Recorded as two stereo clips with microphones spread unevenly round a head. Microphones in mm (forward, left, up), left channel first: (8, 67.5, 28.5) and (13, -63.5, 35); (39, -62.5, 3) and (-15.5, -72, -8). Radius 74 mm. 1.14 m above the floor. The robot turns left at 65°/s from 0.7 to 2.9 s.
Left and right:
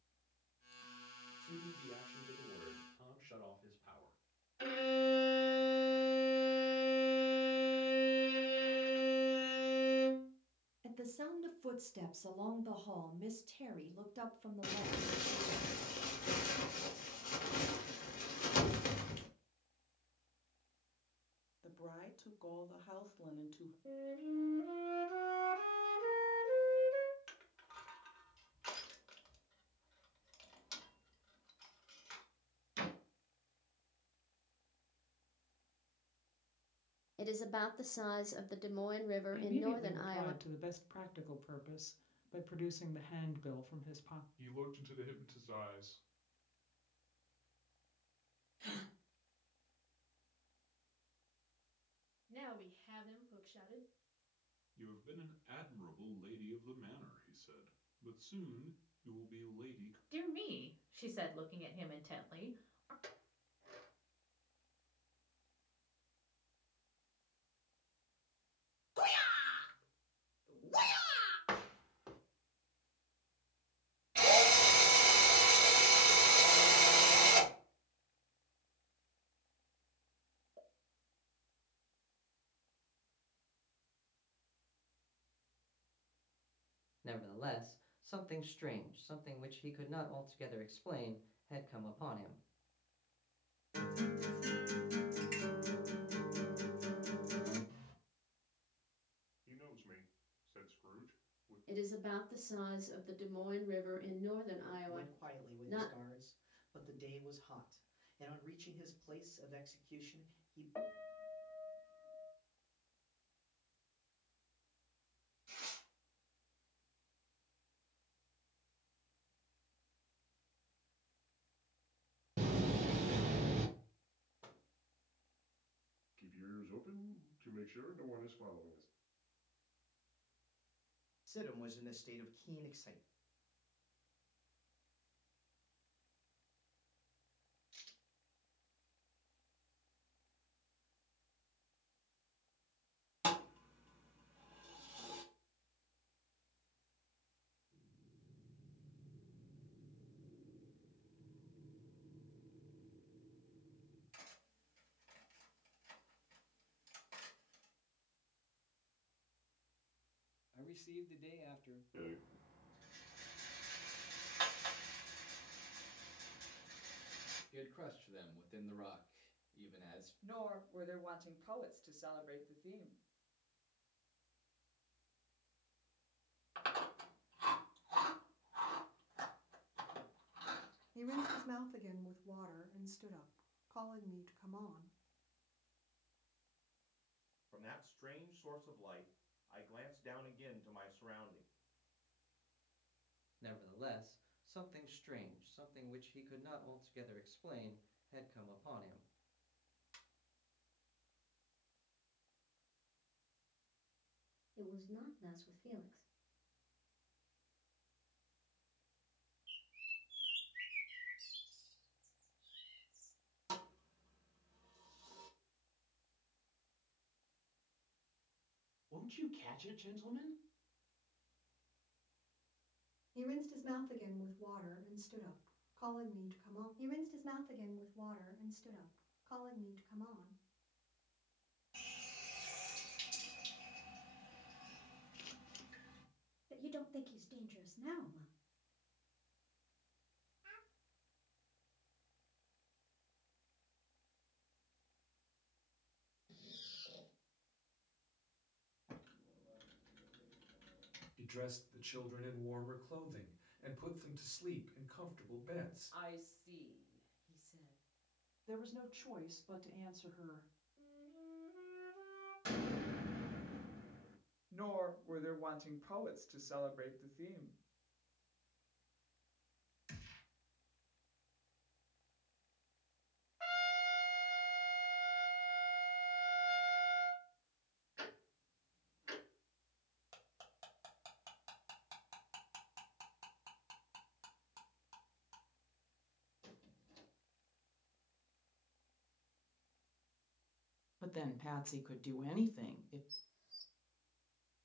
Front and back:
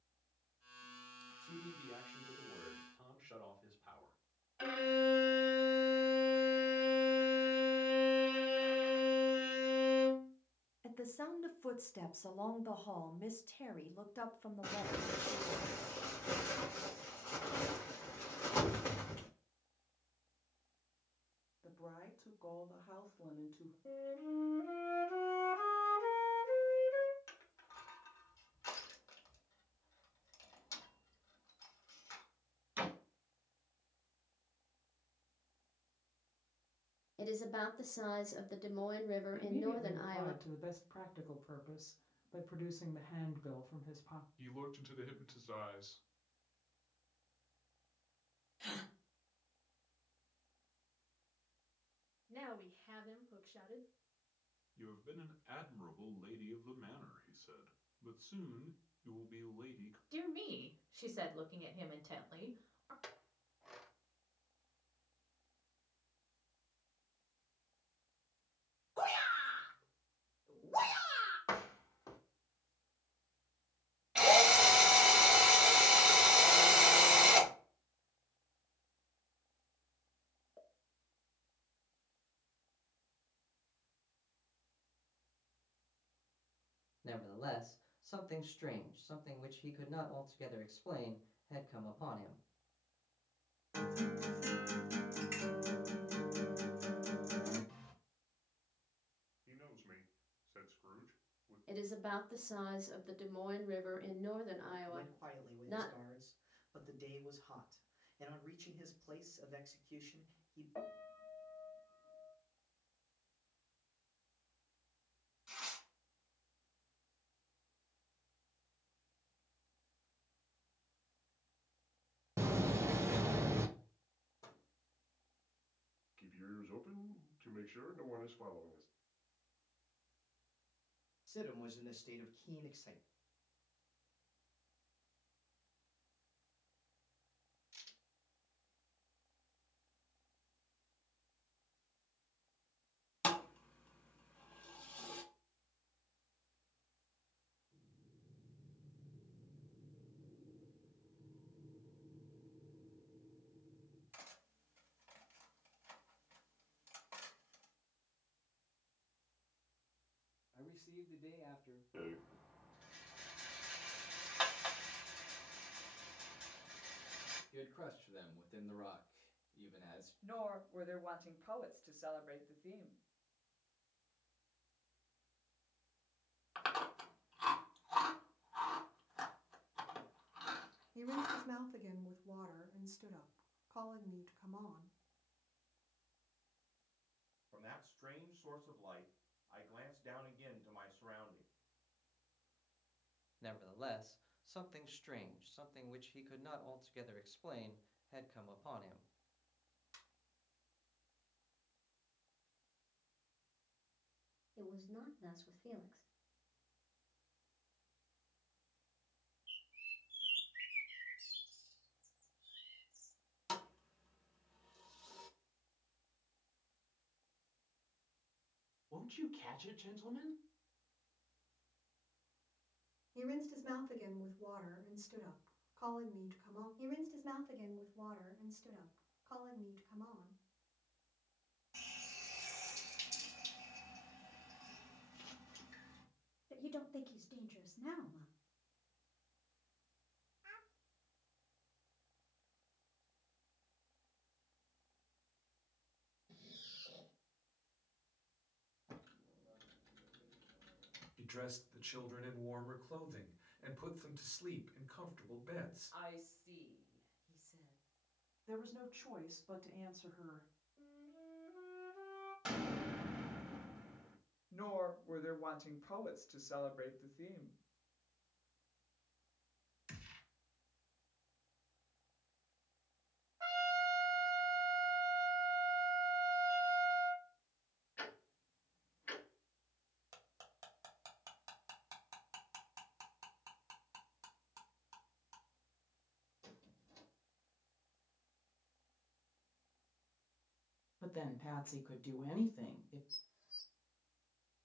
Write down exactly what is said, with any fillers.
Suiting the action to the word, Tom shut off his power. At the sound of footsteps along the hall, Miss Terry looked up from the letter in the door. The bride took all the house linen to It is about the size of the Des Moines River in northern Iowa. To the best practical purpose by producing the handbill from his pocket. He looked into the hypnotist's eyes. Now we have him, Hook shouted. You have been an admirable lady of the manor, he said, but soon you will be Lady... Dear me, she said, looking at him intently. Nevertheless, something strange, something which he could not altogether explain, had come upon him. He knows me, said Scrooge. With it is about the size of the Des Moines River in northern Iowa. He went quietly with not his guards, but the day was hot, and on reaching his place of execution, he... Keep your ears open to make sure no one is following us. Sidham was in a state of keen excitement. I received the day after. Okay. He had crushed them within the rock, even as... Nor were there wanting poets to celebrate the theme. He rinsed his mouth again with water and stood up, calling me to come on. From that strange source of light, I glanced down again to my surroundings. Nevertheless, something strange, something which he could not altogether explain, had come upon him. It was not thus with Felix. Won't you catch it, gentlemen? He rinsed his mouth again with water and stood up, calling me to come on. He rinsed his mouth again with water and stood up, calling me to come on. But you don't think he's dangerous now, Mom? He dressed the children in warmer clothing and put them to sleep in comfortable beds. I see, he said. There was no choice but to answer her. Nor were there wanting poets to celebrate the theme. But then Patsy could do anything. It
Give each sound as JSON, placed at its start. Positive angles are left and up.
{"t": 1.4, "sound": "a man speaking", "azimuth_deg": 0, "distance_m": 1.4}
{"t": 4.6, "sound": "a violin", "azimuth_deg": -100, "distance_m": 2.0}
{"t": 10.8, "sound": "a woman speaking", "azimuth_deg": -45, "distance_m": 0.8}
{"t": 14.6, "sound": "crumpling", "azimuth_deg": 85, "distance_m": 0.8}
{"t": 21.6, "sound": "a woman speaking", "azimuth_deg": 70, "distance_m": 0.6}
{"t": 23.9, "sound": "a flute", "azimuth_deg": -40, "distance_m": 0.9}
{"t": 27.3, "sound": "crushing", "azimuth_deg": 0, "distance_m": 0.9}
{"t": 32.8, "sound": "a door slam", "azimuth_deg": -115, "distance_m": 0.9}
{"t": 37.2, "sound": "a woman speaking", "azimuth_deg": 30, "distance_m": 0.5}
{"t": 39.3, "sound": "a woman speaking", "azimuth_deg": 65, "distance_m": 0.6}
{"t": 44.4, "sound": "a man speaking", "azimuth_deg": -80, "distance_m": 1.3}
{"t": 48.6, "sound": "a gasp", "azimuth_deg": -75, "distance_m": 0.9}
{"t": 52.3, "sound": "a woman speaking", "azimuth_deg": -125, "distance_m": 1.3}
{"t": 54.8, "sound": "a man speaking", "azimuth_deg": -120, "distance_m": 1.0}
{"t": 60.1, "sound": "a woman speaking", "azimuth_deg": -165, "distance_m": 1.0}
{"t": 63.0, "sound": "a clink", "azimuth_deg": -85, "distance_m": 0.8}
{"t": 69.0, "sound": "a shout", "azimuth_deg": 90, "distance_m": 0.8}
{"t": 71.5, "sound": "a door slam", "azimuth_deg": -5, "distance_m": 0.8}
{"t": 74.2, "sound": "a drill", "azimuth_deg": -100, "distance_m": 1.9}
{"t": 80.6, "sound": "a pop", "azimuth_deg": -70, "distance_m": 0.7}
{"t": 87.0, "sound": "a man speaking", "azimuth_deg": 15, "distance_m": 0.8}
{"t": 93.7, "sound": "a guitar", "azimuth_deg": -125, "distance_m": 1.6}
{"t": 97.7, "sound": "a running tap", "azimuth_deg": -75, "distance_m": 1.2}
{"t": 99.5, "sound": "a man speaking", "azimuth_deg": -145, "distance_m": 1.3}
{"t": 101.7, "sound": "a woman speaking", "azimuth_deg": -105, "distance_m": 1.4}
{"t": 104.9, "sound": "a man speaking", "azimuth_deg": -145, "distance_m": 1.6}
{"t": 110.8, "sound": "a piano", "azimuth_deg": 35, "distance_m": 0.7}
{"t": 115.5, "sound": "tearing paper", "azimuth_deg": -85, "distance_m": 1.9}
{"t": 122.4, "sound": "a door slam", "azimuth_deg": -130, "distance_m": 0.6}
{"t": 124.4, "sound": "a microwave", "azimuth_deg": -10, "distance_m": 1.0}
{"t": 126.2, "sound": "a man speaking", "azimuth_deg": -100, "distance_m": 1.1}
{"t": 131.3, "sound": "a man speaking", "azimuth_deg": 25, "distance_m": 0.8}
{"t": 137.7, "sound": "a crack", "azimuth_deg": -140, "distance_m": 1.4}
{"t": 143.2, "sound": "a thud", "azimuth_deg": -20, "distance_m": 0.6}
{"t": 147.7, "sound": "breathing", "azimuth_deg": -115, "distance_m": 1.8}
{"t": 154.1, "sound": "cutlery clinking", "azimuth_deg": -120, "distance_m": 1.3}
{"t": 160.5, "sound": "a man speaking", "azimuth_deg": 80, "distance_m": 0.6}
{"t": 161.9, "sound": "a rattle", "azimuth_deg": -100, "distance_m": 1.2}
{"t": 167.5, "sound": "a man speaking", "azimuth_deg": 10, "distance_m": 0.9}
{"t": 170.2, "sound": "a woman speaking", "azimuth_deg": -135, "distance_m": 0.8}
{"t": 176.6, "sound": "chewing", "azimuth_deg": -85, "distance_m": 1.3}
{"t": 180.9, "sound": "a woman speaking", "azimuth_deg": -160, "distance_m": 0.6}
{"t": 187.5, "sound": "a man speaking", "azimuth_deg": 175, "distance_m": 0.9}
{"t": 193.4, "sound": "a man speaking", "azimuth_deg": -75, "distance_m": 0.8}
{"t": 199.9, "sound": "a ringtone", "azimuth_deg": -160, "distance_m": 1.5}
{"t": 204.6, "sound": "a woman speaking", "azimuth_deg": -100, "distance_m": 1.5}
{"t": 209.5, "sound": "a bird", "azimuth_deg": -120, "distance_m": 0.9}
{"t": 213.5, "sound": "a thud", "azimuth_deg": -45, "distance_m": 0.7}
{"t": 218.9, "sound": "a woman speaking", "azimuth_deg": -125, "distance_m": 1.7}
{"t": 223.2, "sound": "a woman speaking", "azimuth_deg": -150, "distance_m": 1.5}
{"t": 226.8, "sound": "a woman speaking", "azimuth_deg": -145, "distance_m": 1.8}
{"t": 231.7, "sound": "a running tap", "azimuth_deg": -145, "distance_m": 1.5}
{"t": 235.1, "sound": "scissors", "azimuth_deg": 65, "distance_m": 0.6}
{"t": 236.5, "sound": "a woman speaking", "azimuth_deg": -20, "distance_m": 0.9}
{"t": 240.4, "sound": "a child speaking", "azimuth_deg": -145, "distance_m": 0.7}
{"t": 246.3, "sound": "a squeak", "azimuth_deg": 155, "distance_m": 0.7}
{"t": 248.9, "sound": "typing on a keyboard", "azimuth_deg": -165, "distance_m": 1.3}
{"t": 251.2, "sound": "a man speaking", "azimuth_deg": -115, "distance_m": 1.8}
{"t": 255.9, "sound": "a woman speaking", "azimuth_deg": -150, "distance_m": 1.4}
{"t": 258.5, "sound": "a woman speaking", "azimuth_deg": -140, "distance_m": 1.2}
{"t": 260.8, "sound": "a flute", "azimuth_deg": -125, "distance_m": 1.2}
{"t": 262.4, "sound": "an explosion", "azimuth_deg": -90, "distance_m": 1.7}
{"t": 264.5, "sound": "a woman speaking", "azimuth_deg": -20, "distance_m": 0.8}
{"t": 269.9, "sound": "a gunshot", "azimuth_deg": -100, "distance_m": 2.0}
{"t": 273.4, "sound": "a trumpet", "azimuth_deg": 180, "distance_m": 0.8}
{"t": 278.0, "sound": "ticking", "azimuth_deg": -25, "distance_m": 0.8}
{"t": 280.1, "sound": "cutlery clinking", "azimuth_deg": -155, "distance_m": 0.8}
{"t": 286.4, "sound": "a squeak", "azimuth_deg": -150, "distance_m": 1.5}
{"t": 291.0, "sound": "a woman speaking", "azimuth_deg": 35, "distance_m": 0.6}
{"t": 293.1, "sound": "dishes clattering", "azimuth_deg": -105, "distance_m": 1.7}